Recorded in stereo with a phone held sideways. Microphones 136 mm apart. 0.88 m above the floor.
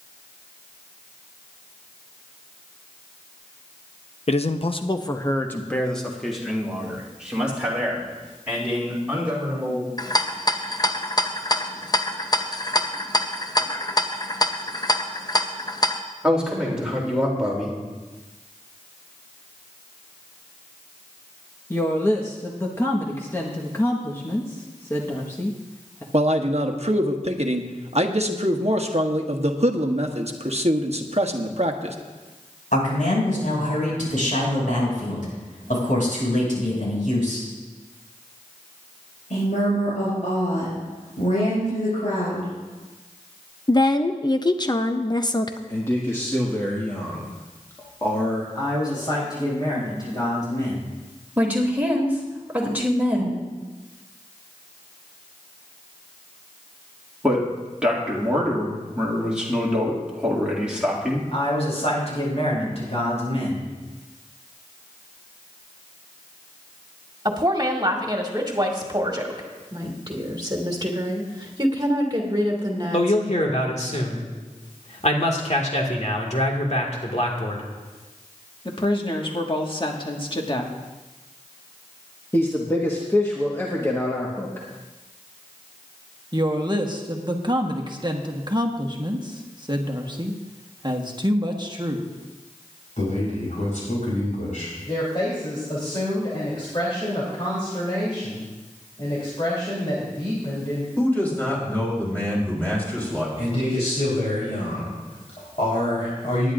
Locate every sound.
4.3 s a man speaking: 50° left (ahead or behind), 0.8 m; by 9.9 s 10° right (ahead or behind), 4.5 m
10.0 s a rattle: 30° left (ahead or behind), 0.7 m
16.2 s a man speaking: 5° right (ahead or behind), 3 m
21.7 s a woman speaking: 20° left (ahead or behind), 1.2 m
26.1 s a man speaking: 50° right (ahead or behind), 1.0 m
32.7 s a man speaking: 75° left (ahead or behind), 6.5 m
39.3 s a woman speaking: 65° left (ahead or behind), 5 m
43.7 s a woman speaking: 30° left (ahead or behind), 0.7 m
45.7 s a man speaking: 25° left (ahead or behind), 1.7 m
48.5 s a man speaking: 30° left (ahead or behind), 5.5 m
51.4 s a woman speaking: 10° right (ahead or behind), 3 m
57.2 s a man speaking: 5° right (ahead or behind), 2 m
61.3 s a man speaking: 50° left (ahead or behind), 6 m
67.2 s a woman speaking: 30° right (ahead or behind), 1.9 m
69.7 s a woman speaking: 30° right (ahead or behind), 2.5 m
72.9 s a man speaking: 55° left (ahead or behind), 2.0 m
78.7 s a woman speaking: 40° left (ahead or behind), 1.6 m
82.3 s a man speaking: 20° left (ahead or behind), 1.3 m
86.3 s a woman speaking: 35° right (ahead or behind), 1.2 m
93.0 s a man speaking: 65° left (ahead or behind), 7 m
94.9 s a woman speaking: 40° left (ahead or behind), 3.5 m
101.0 s a man speaking: 15° left (ahead or behind), 5 m
103.4 s a man speaking: 50° left (ahead or behind), 4 m